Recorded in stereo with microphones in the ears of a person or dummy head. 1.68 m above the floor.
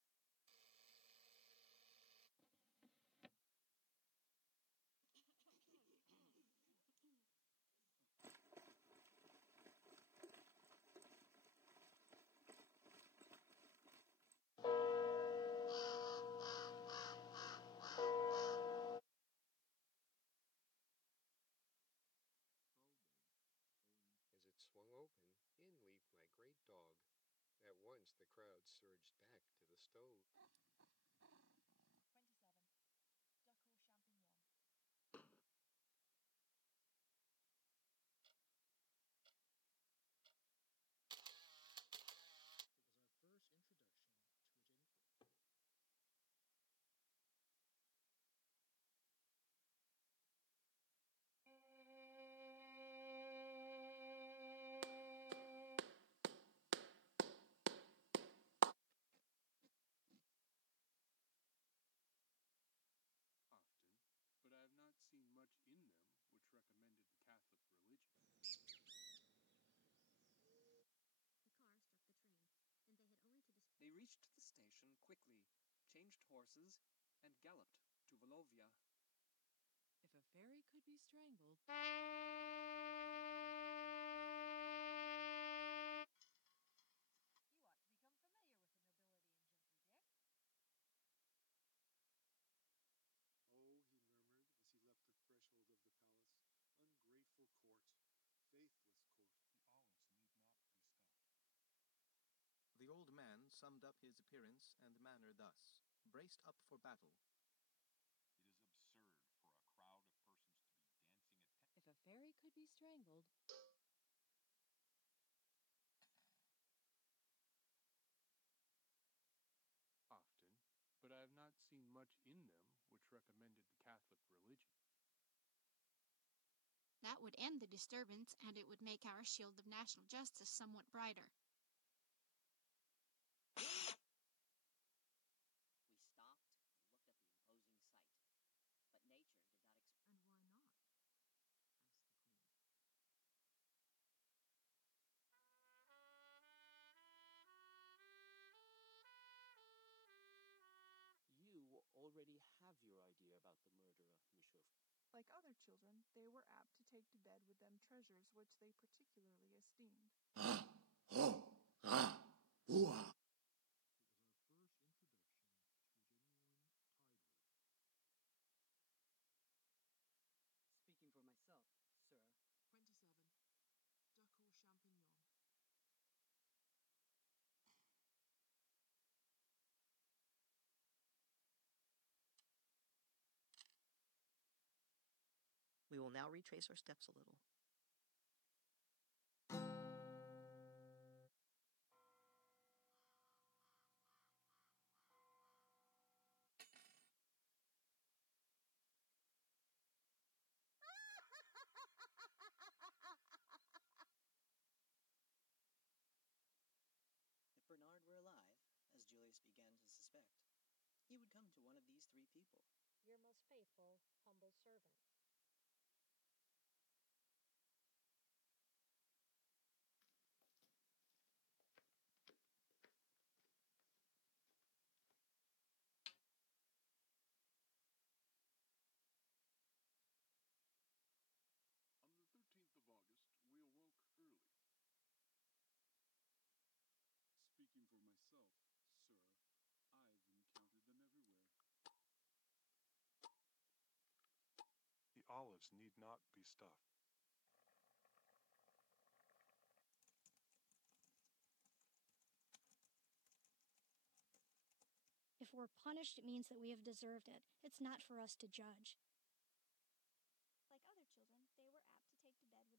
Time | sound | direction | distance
0.5 | a buzzer | 35° right (ahead or behind) | ?
2.4 | a drawer | centre (ahead or behind) | ?
5.0 | throat clearing | 75° right (ahead or behind) | ?
8.2 | a rattle | 15° right (ahead or behind) | ?
14.6 | a bell | 25° left (ahead or behind) | ?
22.8 | a man speaking | 5° left (ahead or behind) | ?
24.3 | a man speaking | centre (ahead or behind) | ?
30.3 | a cat meowing | 70° right (ahead or behind) | ?
32.1 | a woman speaking | 10° left (ahead or behind) | ?
35.1 | hammering | 10° left (ahead or behind) | ?
38.2 | ticking | 30° right (ahead or behind) | ?
41.1 | a camera shutter | 25° right (ahead or behind) | ?
42.8 | a man speaking | 60° left (ahead or behind) | ?
45.0 | a cupboard door | 25° left (ahead or behind) | ?
51.5 | a violin | 10° right (ahead or behind) | ?
54.8 | a clap | 65° right (ahead or behind) | ?
58.9 | tape being pulled | 55° right (ahead or behind) | ?
63.5 | a man speaking | 55° left (ahead or behind) | ?
68.2 | a bird | 50° right (ahead or behind) | ?
71.4 | a woman speaking | 50° left (ahead or behind) | ?
73.8 | a man speaking | 45° left (ahead or behind) | ?
80.0 | a woman speaking | 65° right (ahead or behind) | ?
81.7 | a trumpet | 40° left (ahead or behind) | ?
86.2 | a chime | 65° left (ahead or behind) | ?
87.5 | a woman speaking | 10° left (ahead or behind) | ?
93.5 | a man speaking | 70° right (ahead or behind) | ?
99.5 | a man speaking | 50° right (ahead or behind) | ?
102.8 | a man speaking | 70° left (ahead or behind) | ?
108.4 | a man speaking | 5° left (ahead or behind) | ?
111.8 | a woman speaking | 25° left (ahead or behind) | ?
113.5 | a cowbell | 65° right (ahead or behind) | ?
116.0 | cutlery clinking | 20° left (ahead or behind) | ?
120.1 | a man speaking | 5° right (ahead or behind) | ?
127.0 | a woman speaking | 90° right | ?
133.6 | a drill | 35° left (ahead or behind) | ?
135.9 | a man speaking | 35° left (ahead or behind) | ?
140.1 | a woman speaking | 85° left | ?
145.3 | a trumpet | 60° right (ahead or behind) | ?
151.3 | a woman speaking | 20° right (ahead or behind) | ?
155.1 | a woman speaking | 20° right (ahead or behind) | ?
160.4 | a shout | 75° right (ahead or behind) | ?
164.0 | a man speaking | 55° left (ahead or behind) | ?
170.7 | a man speaking | 10° right (ahead or behind) | ?
172.7 | a woman speaking | 65° left (ahead or behind) | ?
177.7 | a gunshot | 40° right (ahead or behind) | ?
182.4 | a camera shutter | 75° right (ahead or behind) | ?
185.9 | a man speaking | 60° right (ahead or behind) | ?
189.5 | a guitar | 15° left (ahead or behind) | ?
191.9 | a bell | 5° right (ahead or behind) | ?
196.6 | cutlery clinking | 50° right (ahead or behind) | ?
200.8 | laughter | 20° right (ahead or behind) | ?
207.6 | a man speaking | 40° left (ahead or behind) | ?
213.0 | a woman speaking | 45° right (ahead or behind) | ?
220.0 | footsteps | 65° left (ahead or behind) | ?
226.1 | a snare drum | 35° left (ahead or behind) | ?
232.0 | a man speaking | 5° left (ahead or behind) | ?
237.4 | a man speaking | 85° right | ?
240.6 | a pop | 70° left (ahead or behind) | ?
245.2 | a man speaking | 5° left (ahead or behind) | ?
247.5 | boiling | 45° left (ahead or behind) | ?
249.9 | typing on a keyboard | 40° left (ahead or behind) | ?
255.4 | a woman speaking | 40° right (ahead or behind) | ?
260.7 | a woman speaking | 35° left (ahead or behind) | ?